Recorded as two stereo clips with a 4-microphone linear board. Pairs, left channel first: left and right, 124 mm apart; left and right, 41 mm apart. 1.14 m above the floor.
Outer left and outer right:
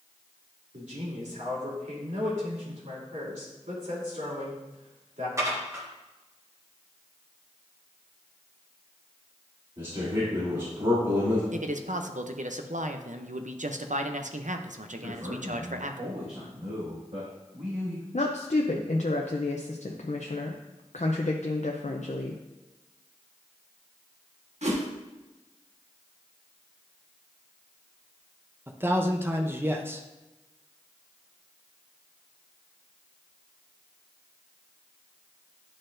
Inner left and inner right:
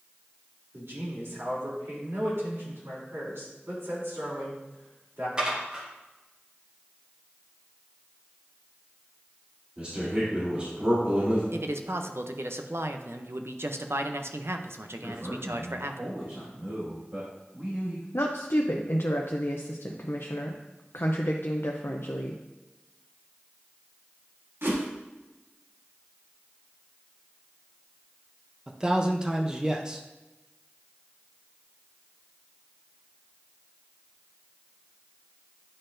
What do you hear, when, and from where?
0.7 s a man speaking: 80° right, 3 m
5.4 s dishes clattering: 25° right (ahead or behind), 1.5 m
9.8 s a man speaking: 45° right (ahead or behind), 3 m
11.5 s a man speaking: 85° right, 0.6 m
15.0 s a man speaking: 60° right (ahead or behind), 1.9 m
18.1 s a woman speaking: 70° left (ahead or behind), 0.5 m
24.6 s a whoosh: 65° right (ahead or behind), 1.3 m
28.7 s a man speaking: 20° right (ahead or behind), 0.5 m